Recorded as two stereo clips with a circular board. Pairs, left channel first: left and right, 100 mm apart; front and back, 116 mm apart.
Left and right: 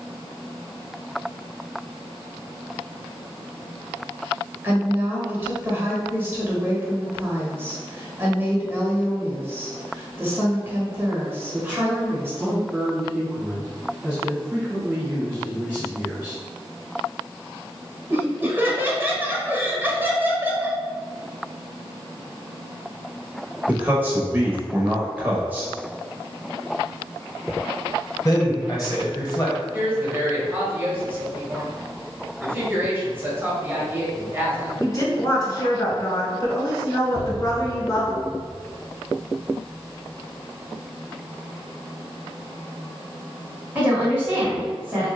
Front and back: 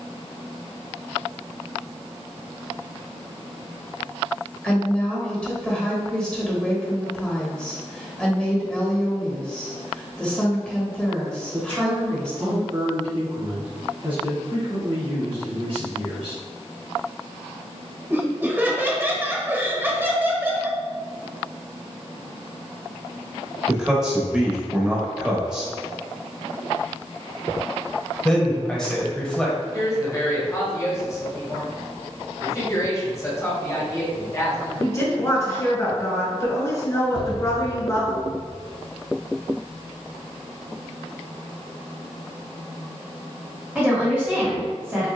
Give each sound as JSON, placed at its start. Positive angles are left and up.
{"t": 4.6, "sound": "a woman speaking", "azimuth_deg": -70, "distance_m": 1.2}
{"t": 11.5, "sound": "a man speaking", "azimuth_deg": -160, "distance_m": 1.8}
{"t": 18.1, "sound": "laughter", "azimuth_deg": -130, "distance_m": 0.9}
{"t": 23.7, "sound": "a man speaking", "azimuth_deg": -105, "distance_m": 0.9}
{"t": 28.2, "sound": "a man speaking", "azimuth_deg": 80, "distance_m": 1.2}
{"t": 29.7, "sound": "a woman speaking", "azimuth_deg": -40, "distance_m": 1.4}
{"t": 34.8, "sound": "a woman speaking", "azimuth_deg": 50, "distance_m": 1.8}
{"t": 37.1, "sound": "an explosion", "azimuth_deg": -40, "distance_m": 0.9}
{"t": 43.8, "sound": "a woman speaking", "azimuth_deg": -125, "distance_m": 1.6}